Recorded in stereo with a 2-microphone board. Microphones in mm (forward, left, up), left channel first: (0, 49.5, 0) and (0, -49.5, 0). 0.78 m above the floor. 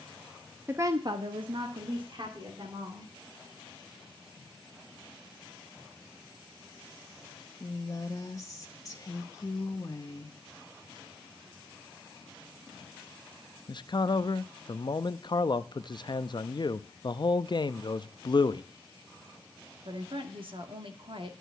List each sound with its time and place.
0.7 s a woman speaking: 20° right (ahead or behind), 0.8 m; by 3.1 s 50° right (ahead or behind), 3 m
7.6 s a woman speaking: 35° left (ahead or behind), 0.8 m
13.7 s a man speaking: 50° left (ahead or behind), 0.5 m
19.9 s a woman speaking: 60° right (ahead or behind), 1.8 m